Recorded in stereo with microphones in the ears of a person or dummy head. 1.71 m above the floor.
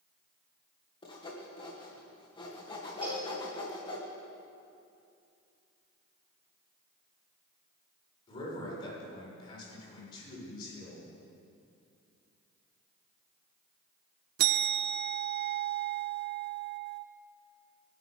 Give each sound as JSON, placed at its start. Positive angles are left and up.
{"t": 1.0, "sound": "sawing", "side_deg": 25, "distance_m": 1.9}
{"t": 3.0, "sound": "a cowbell", "side_deg": -10, "distance_m": 8.0}
{"t": 8.3, "sound": "a man speaking", "side_deg": 30, "distance_m": 7.0}
{"t": 14.4, "sound": "a bell", "side_deg": -55, "distance_m": 0.8}